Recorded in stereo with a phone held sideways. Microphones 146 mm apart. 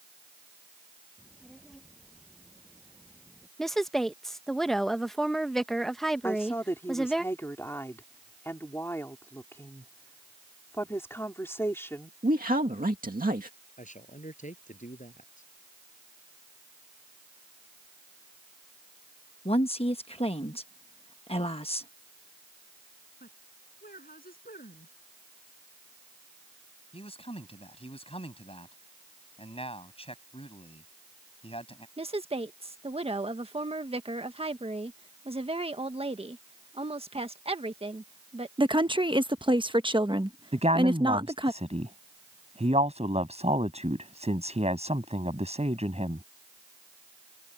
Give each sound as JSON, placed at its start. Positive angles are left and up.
{"t": 1.2, "sound": "a child speaking", "side_deg": 0}
{"t": 3.6, "sound": "a woman speaking", "side_deg": 0}
{"t": 6.2, "sound": "a woman speaking", "side_deg": 15}
{"t": 12.2, "sound": "a man speaking", "side_deg": -75}
{"t": 13.8, "sound": "a man speaking", "side_deg": 60}
{"t": 19.4, "sound": "a woman speaking", "side_deg": 40}
{"t": 23.2, "sound": "a woman speaking", "side_deg": 80}
{"t": 26.9, "sound": "a man speaking", "side_deg": 40}
{"t": 32.0, "sound": "a woman speaking", "side_deg": -40}
{"t": 38.6, "sound": "a woman speaking", "side_deg": -35}
{"t": 40.5, "sound": "a woman speaking", "side_deg": -45}